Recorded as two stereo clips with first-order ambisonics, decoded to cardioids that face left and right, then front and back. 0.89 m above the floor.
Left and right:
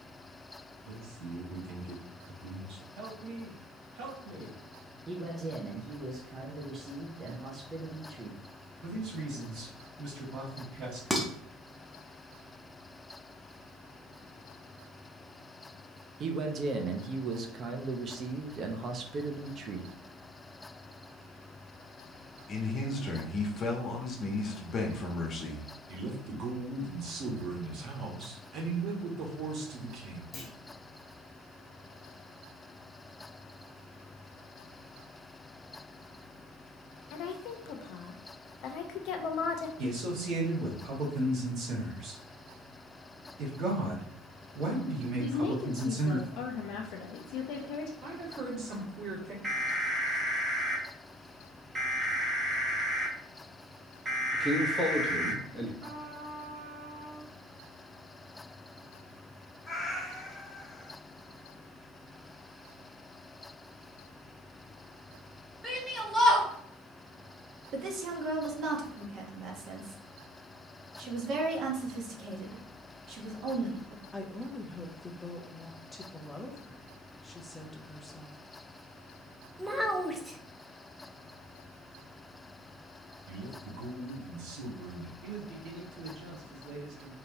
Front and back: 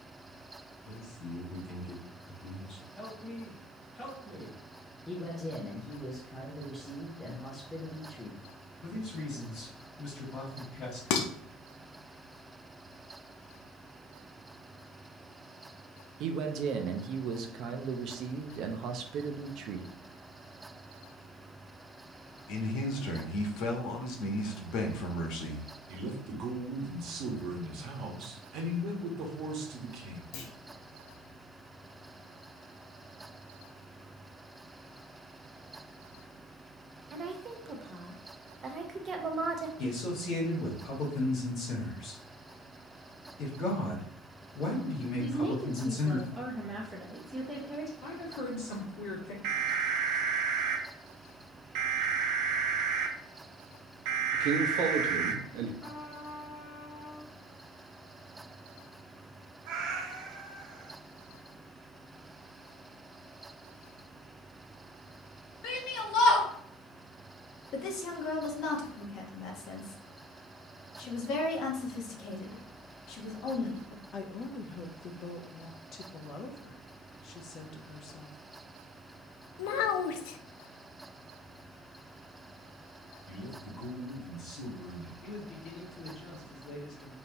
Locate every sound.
0.8 s a man speaking: 50° right, 1.8 m
3.0 s a man speaking: 80° right, 2.0 m
5.1 s a man speaking: 65° right, 0.7 m
8.8 s a man speaking: 45° right, 2 m
11.1 s dishes clattering: straight ahead, 0.7 m
16.2 s a man speaking: 145° right, 0.6 m
22.5 s a man speaking: 30° left, 1.0 m
25.9 s a man speaking: 140° right, 1.1 m
30.3 s a clunk: 10° left, 1.0 m
37.1 s a woman speaking: 120° left, 0.7 m
39.8 s a man speaking: 45° right, 1.7 m
45.2 s a woman speaking: 100° left, 0.7 m
48.0 s a woman speaking: 35° right, 2 m
49.4 s an alarm: 160° right, 1.1 m
54.3 s a man speaking: 175° right, 1.1 m
55.8 s a trumpet: 75° right, 1.6 m
59.6 s a cat meowing: 170° left, 0.9 m
65.6 s a shout: 5° right, 1.5 m
67.7 s a woman speaking: 40° right, 1.1 m
74.1 s a woman speaking: 20° left, 0.6 m
79.6 s a child speaking: 5° right, 0.6 m
83.3 s a man speaking: 75° right, 2 m
85.2 s a man speaking: 50° right, 1.8 m